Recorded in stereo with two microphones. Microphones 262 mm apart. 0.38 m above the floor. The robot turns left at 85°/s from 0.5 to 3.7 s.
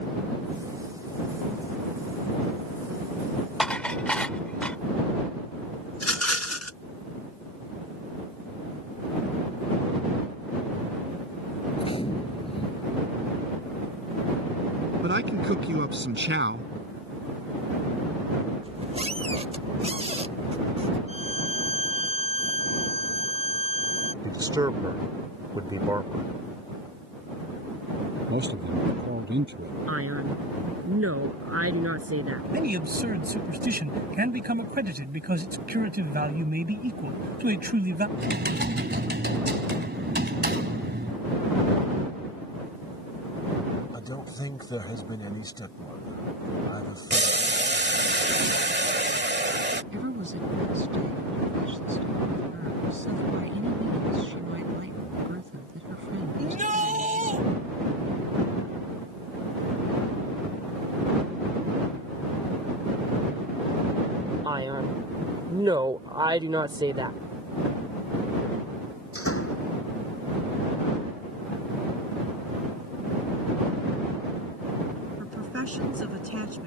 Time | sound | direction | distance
3.6 | dishes clattering | centre (ahead or behind) | ?
5.9 | a rattle | 80° left | ?
11.8 | a gunshot | 20° left (ahead or behind) | ?
15.0 | a man speaking | 45° right (ahead or behind) | ?
18.6 | a squeak | 25° right (ahead or behind) | ?
21.1 | a violin | 25° left (ahead or behind) | ?
24.2 | a man speaking | 15° right (ahead or behind) | ?
28.3 | a man speaking | 45° right (ahead or behind) | ?
29.9 | a man speaking | 65° right (ahead or behind) | ?
32.5 | a man speaking | 40° right (ahead or behind) | ?
38.2 | typing on a keyboard | 40° right (ahead or behind) | ?
43.9 | a man speaking | 15° left (ahead or behind) | ?
47.1 | boiling | 45° right (ahead or behind) | ?
49.9 | a woman speaking | 50° right (ahead or behind) | ?
56.4 | a shout | 30° right (ahead or behind) | ?
64.5 | a man speaking | 15° right (ahead or behind) | ?
69.2 | a door slam | 60° left (ahead or behind) | ?
75.2 | a woman speaking | 65° right (ahead or behind) | ?